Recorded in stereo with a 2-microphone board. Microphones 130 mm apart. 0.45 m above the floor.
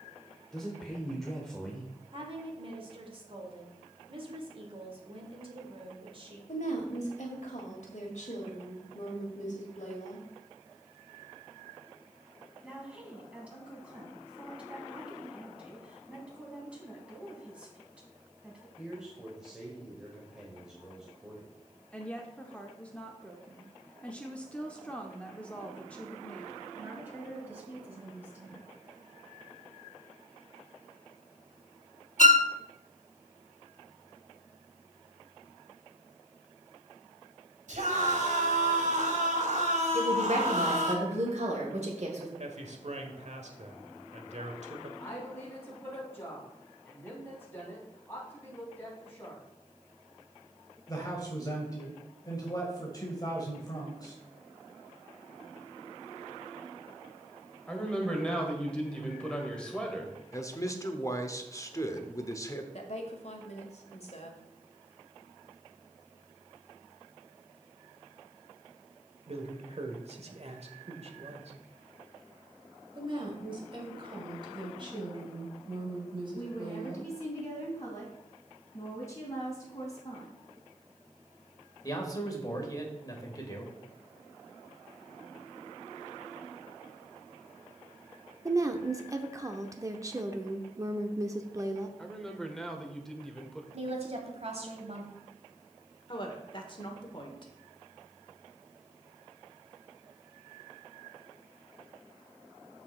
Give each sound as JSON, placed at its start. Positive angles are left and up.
{"t": 0.5, "sound": "a man speaking", "side_deg": 5, "distance_m": 1.3}
{"t": 2.1, "sound": "a woman speaking", "side_deg": -45, "distance_m": 1.8}
{"t": 6.5, "sound": "a woman speaking", "side_deg": 60, "distance_m": 1.6}
{"t": 12.6, "sound": "a woman speaking", "side_deg": -10, "distance_m": 3.5}
{"t": 18.8, "sound": "a man speaking", "side_deg": -5, "distance_m": 1.6}
{"t": 21.9, "sound": "a woman speaking", "side_deg": 10, "distance_m": 0.8}
{"t": 26.8, "sound": "a woman speaking", "side_deg": -15, "distance_m": 5.5}
{"t": 32.2, "sound": "a violin", "side_deg": 70, "distance_m": 0.6}
{"t": 37.7, "sound": "a scream", "side_deg": -65, "distance_m": 3.0}
{"t": 39.9, "sound": "a woman speaking", "side_deg": -60, "distance_m": 2.5}
{"t": 42.4, "sound": "a man speaking", "side_deg": -60, "distance_m": 1.4}
{"t": 45.0, "sound": "a woman speaking", "side_deg": 20, "distance_m": 4.0}
{"t": 50.9, "sound": "a man speaking", "side_deg": 30, "distance_m": 1.9}
{"t": 57.7, "sound": "a man speaking", "side_deg": 10, "distance_m": 1.9}
{"t": 60.3, "sound": "a man speaking", "side_deg": 25, "distance_m": 0.9}
{"t": 62.7, "sound": "a woman speaking", "side_deg": 55, "distance_m": 1.6}
{"t": 69.3, "sound": "a man speaking", "side_deg": -55, "distance_m": 1.3}
{"t": 73.0, "sound": "a woman speaking", "side_deg": -40, "distance_m": 2.5}
{"t": 76.3, "sound": "a woman speaking", "side_deg": 25, "distance_m": 2.5}
{"t": 81.8, "sound": "a man speaking", "side_deg": 25, "distance_m": 1.9}
{"t": 88.5, "sound": "a woman speaking", "side_deg": -25, "distance_m": 0.7}
{"t": 92.0, "sound": "a man speaking", "side_deg": 0, "distance_m": 1.2}
{"t": 93.7, "sound": "a woman speaking", "side_deg": -55, "distance_m": 2.0}
{"t": 96.1, "sound": "a woman speaking", "side_deg": 40, "distance_m": 1.5}